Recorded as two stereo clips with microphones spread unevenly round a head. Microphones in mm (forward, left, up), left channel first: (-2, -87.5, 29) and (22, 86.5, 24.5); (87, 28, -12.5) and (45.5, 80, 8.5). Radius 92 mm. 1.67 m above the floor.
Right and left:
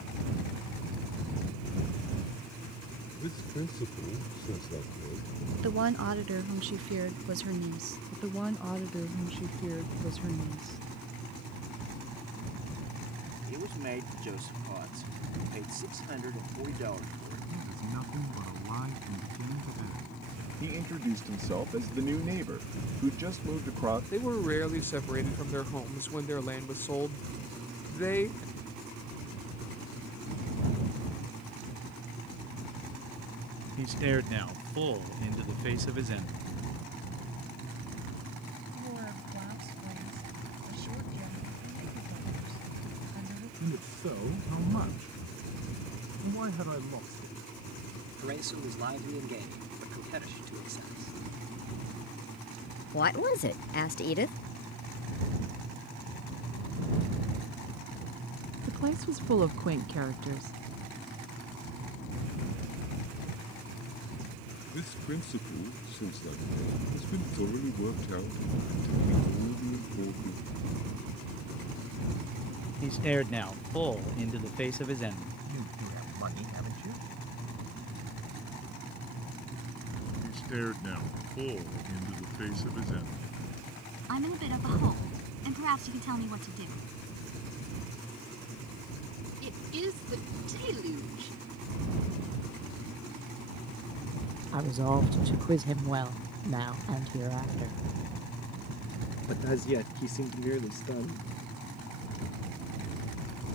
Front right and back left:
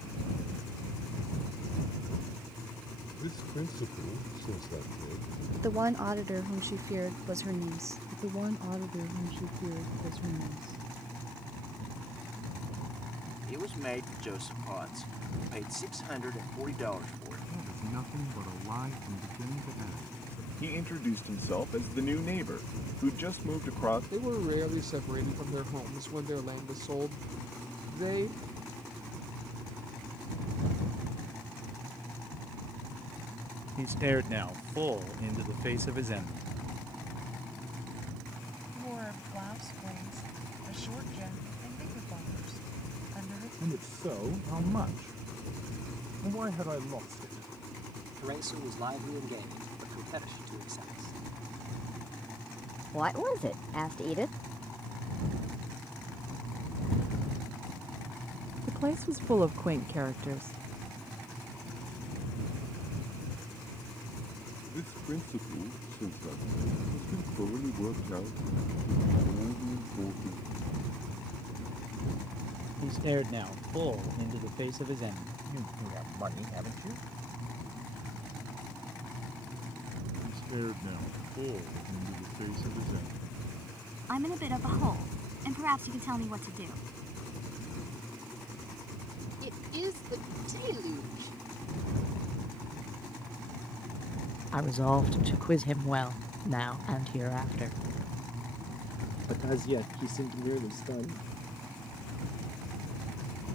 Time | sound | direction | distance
3.2 | a man speaking | 30° right | ?
5.5 | a woman speaking | 95° left | ?
8.1 | a woman speaking | 175° left | ?
13.5 | a man speaking | 40° left | ?
17.5 | a man speaking | 80° left | ?
20.6 | a man speaking | 10° left | ?
24.1 | a man speaking | 175° right | ?
33.8 | a man speaking | 70° left | ?
38.7 | a woman speaking | 45° left | ?
43.6 | a man speaking | 85° left | ?
48.2 | a man speaking | 120° left | ?
52.9 | a woman speaking | 140° right | ?
58.7 | a woman speaking | 85° left | ?
64.7 | a man speaking | 130° right | ?
72.8 | a man speaking | straight behind | ?
75.5 | a man speaking | 95° left | ?
80.2 | a man speaking | 175° left | ?
84.1 | a woman speaking | 70° left | ?
89.4 | a woman speaking | 110° left | ?
94.5 | a woman speaking | 45° left | ?
99.3 | a man speaking | 60° right | ?